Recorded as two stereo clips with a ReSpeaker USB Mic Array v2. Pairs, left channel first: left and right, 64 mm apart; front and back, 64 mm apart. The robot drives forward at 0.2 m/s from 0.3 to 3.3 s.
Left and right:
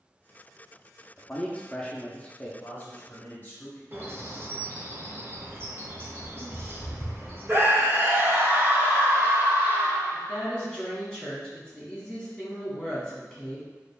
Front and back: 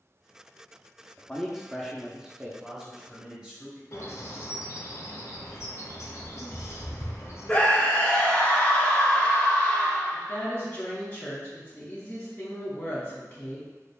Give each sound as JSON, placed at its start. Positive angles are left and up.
{"t": 1.2, "sound": "a man speaking", "azimuth_deg": 45, "distance_m": 0.6}
{"t": 2.6, "sound": "a man speaking", "azimuth_deg": 100, "distance_m": 0.7}
{"t": 3.9, "sound": "a bird", "azimuth_deg": -40, "distance_m": 0.7}
{"t": 7.5, "sound": "a scream", "azimuth_deg": -65, "distance_m": 0.9}
{"t": 10.1, "sound": "a woman speaking", "azimuth_deg": 10, "distance_m": 1.1}